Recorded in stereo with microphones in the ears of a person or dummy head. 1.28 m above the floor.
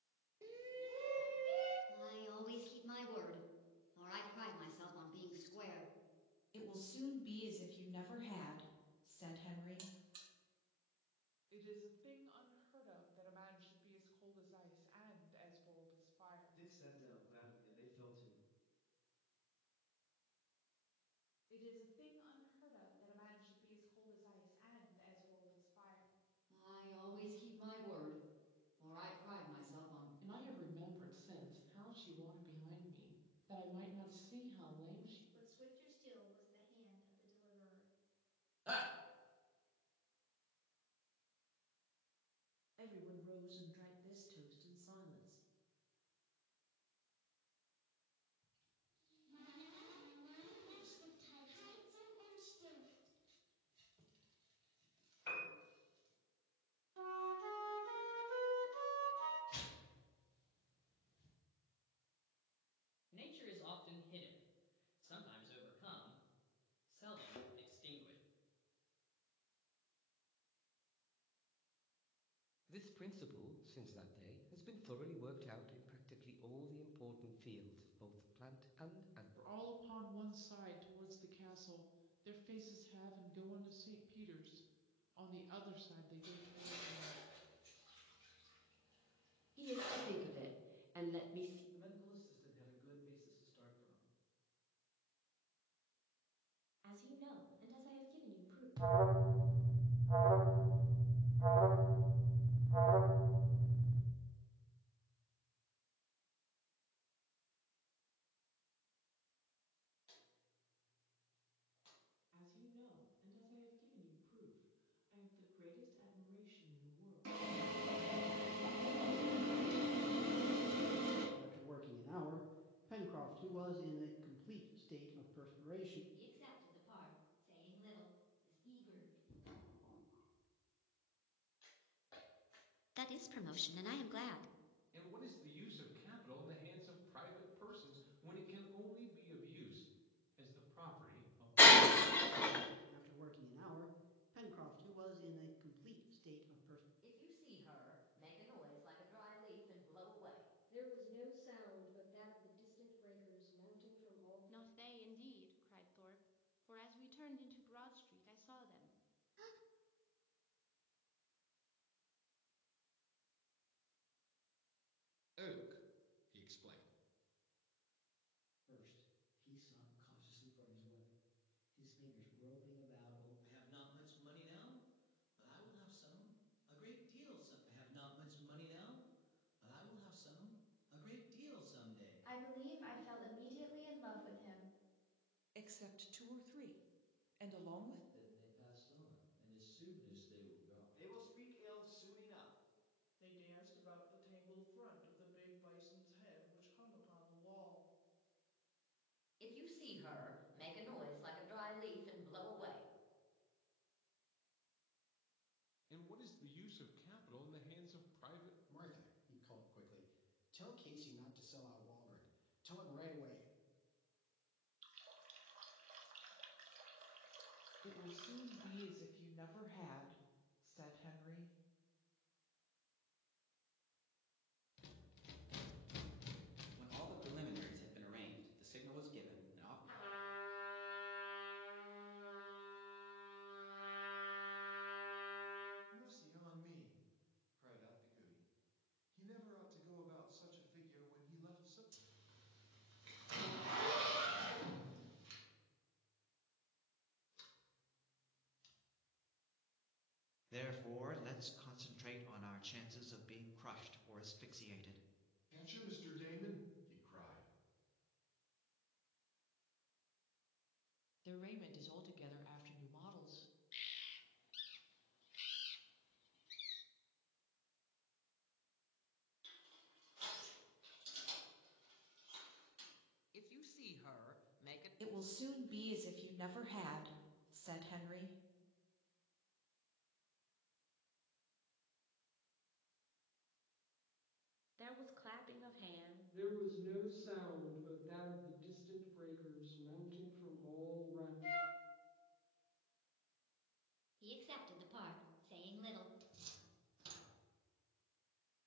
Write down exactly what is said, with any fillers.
I always keep my word, or I pride myself on being square. It will soon be as if you never had, said Henry. It is a thing unheard of that a man should be as cold as ice and as bold as fire. Dick sat down gladly, and they fell to. It is a thing unheard of that a man should be as cold as ice and as bold as fire. I always keep my word, or I pride myself on. And I have remembered since how she walked behind me, that I might not see how lame she. But swifter still was the hand of the deliverer. Ah! Everyone rose and drank this toast in silence. Es gibt Heizen und Stift. Nature is often hidden, sometimes overcome, seldom extinguished. This principle, since that day, has been thoroughly worked out in practically all the important fields of both plant and animal. For all upon one side towards the castle, their faces have and go unto Saint Peter's. On the other side they go towards me. He is to think of it, and let me see. The medical assistant had a good basis to start from. As you know, and as I have given you proof. As you know, and as I have given you proof, I have the greatest admiration in the world. After working an hour, Pencroft, who was in a complete state of perspiration, he accepted the part, saying little, as eager. That is promotion, and I am glad. And what is the use of capital in the hands of private persons when it can only be of use as the property of... After working an hour, Pencroft, who was in a complete state of perspiration... If you see her, make a noise like a dry leaf and blow away. There was no sound but that of the distant breakers mounting from all... Not they, indeed, cried Thorpe, for as we turned into Broad Street I saw them. Oak, he explained. First, he sought cautiously for his way, his fingers groping about over... I have not much money now, but I will have some, a great deal some... I have not much money now, but I will have some, a great deal someday. I believe I fell immediately in love with him. Except two or three, and along with... Then they passed on, and as soon as they were gone... They will speak ill soon enough. They danced about the tangled front of the big bison's head which hung upon the wall. If you see her, make a noise like a dry leaf and blow away. And what is the use of capital in the hands of private... Martha, he called quickly, tell Casey not to sell out Waldron. Tell him right away. It will soon be as if you never had, said Henry. When all the preliminaries had been arranged, the signal was given, and off... Mercy on me, cried out Bigooey. He never ought to go about such a figure when he left so... Therefore, let's concentrate on our chances of being crushed or asphyxiated. Catch him, Mister Damon, he cried. Their raiment is altogether after new models. If you see her, make it... It will soon be as if you never had, said Henry. There was clapping of hands. There was no sound but that of the distant breakers mounting from all round. He accepted the part, saying little.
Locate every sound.
0.4 s a shout: 15° right (ahead or behind), 0.6 m; by 1.8 s 35° right (ahead or behind), 1.5 m
1.9 s a woman speaking: 40° left (ahead or behind), 1.4 m
6.5 s a woman speaking: 25° left (ahead or behind), 1.1 m
9.8 s a buzzer: 25° right (ahead or behind), 1.0 m
11.5 s a woman speaking: 30° right (ahead or behind), 0.9 m
16.6 s a man speaking: 65° left (ahead or behind), 1.7 m
21.5 s a woman speaking: 70° left (ahead or behind), 1.1 m
26.5 s a woman speaking: 25° right (ahead or behind), 1.8 m
30.2 s a woman speaking: 25° right (ahead or behind), 1.7 m
35.3 s a woman speaking: 60° right (ahead or behind), 2 m
38.7 s a shout: 10° right (ahead or behind), 1.7 m
42.8 s a woman speaking: 70° right (ahead or behind), 0.8 m
48.4 s a cupboard door: 35° right (ahead or behind), 2.5 m
55.3 s a piano: 5° left (ahead or behind), 3 m
57.0 s a flute: 70° right (ahead or behind), 1.0 m
59.5 s tearing paper: 50° left (ahead or behind), 3 m
63.1 s a man speaking: 35° left (ahead or behind), 1.2 m
67.2 s a thud: 30° left (ahead or behind), 0.9 m
72.7 s a man speaking: centre (ahead or behind), 0.5 m
79.4 s a woman speaking: 65° right (ahead or behind), 0.7 m
86.2 s cutlery clinking: 25° right (ahead or behind), 3 m
89.6 s a woman speaking: 15° right (ahead or behind), 1.1 m
91.7 s a man speaking: 5° left (ahead or behind), 2.5 m
96.8 s a woman speaking: 55° right (ahead or behind), 1.2 m
98.8 s an alarm: 20° right (ahead or behind), 0.6 m
110.1 s a drawer: 25° left (ahead or behind), 2.5 m
112.3 s a woman speaking: 70° right (ahead or behind), 2 m
117.2 s a drill: 80° right, 2.5 m
121.4 s a man speaking: centre (ahead or behind), 0.7 m
126.1 s a woman speaking: 35° left (ahead or behind), 2.5 m
129.3 s footsteps: 25° left (ahead or behind), 1.4 m; by 132.7 s 15° left (ahead or behind), 2.5 m
133.0 s a woman speaking: 65° left (ahead or behind), 0.5 m
134.9 s a man speaking: 20° right (ahead or behind), 2 m
141.6 s breaking glass: 5° left (ahead or behind), 0.6 m
142.9 s a man speaking: 65° right (ahead or behind), 0.7 m
147.0 s a woman speaking: centre (ahead or behind), 1.2 m
150.7 s a woman speaking: 35° left (ahead or behind), 2.5 m
154.5 s a woman speaking: 10° left (ahead or behind), 0.6 m
159.4 s a gasp: 60° right (ahead or behind), 0.5 m
165.4 s a man speaking: 60° right (ahead or behind), 0.9 m
168.7 s a man speaking: 50° left (ahead or behind), 2.5 m
173.4 s a man speaking: 60° left (ahead or behind), 1.8 m
177.7 s a man speaking: 75° right (ahead or behind), 2.5 m
182.2 s a woman speaking: 10° left (ahead or behind), 2.5 m
185.6 s a woman speaking: 45° right (ahead or behind), 0.7 m
188.1 s a man speaking: 50° right (ahead or behind), 2 m
190.9 s a man speaking: 15° left (ahead or behind), 1.9 m
193.2 s a woman speaking: 65° left (ahead or behind), 2 m
199.4 s a woman speaking: 5° right (ahead or behind), 2 m
205.9 s a man speaking: 20° left (ahead or behind), 0.5 m
208.7 s a man speaking: 25° left (ahead or behind), 1.0 m
214.8 s a running tap: 45° right (ahead or behind), 0.7 m
217.8 s a woman speaking: 20° left (ahead or behind), 0.6 m
224.8 s a rattle: 50° left (ahead or behind), 0.7 m
226.8 s a man speaking: 40° right (ahead or behind), 1.1 m
229.9 s a trumpet: 25° left (ahead or behind), 2.5 m
235.9 s a man speaking: 60° right (ahead or behind), 1.4 m
241.9 s a zipper: 65° right (ahead or behind), 1.5 m
247.4 s a sliding door: 60° left (ahead or behind), 2 m
250.5 s a man speaking: 5° right (ahead or behind), 0.8 m
255.5 s a man speaking: 60° left (ahead or behind), 2 m
261.2 s a woman speaking: 65° left (ahead or behind), 0.8 m
263.7 s a bird: 35° left (ahead or behind), 0.5 m
269.4 s crushing: 35° right (ahead or behind), 2.5 m
273.3 s a woman speaking: 70° left (ahead or behind), 0.6 m
275.0 s a woman speaking: 25° right (ahead or behind), 0.7 m
284.8 s a woman speaking: 20° right (ahead or behind), 0.7 m
286.3 s a woman speaking: 10° right (ahead or behind), 2.5 m
291.4 s a flute: 35° left (ahead or behind), 3 m
294.2 s a woman speaking: 35° right (ahead or behind), 1.1 m
296.2 s a cupboard door: 30° right (ahead or behind), 0.8 m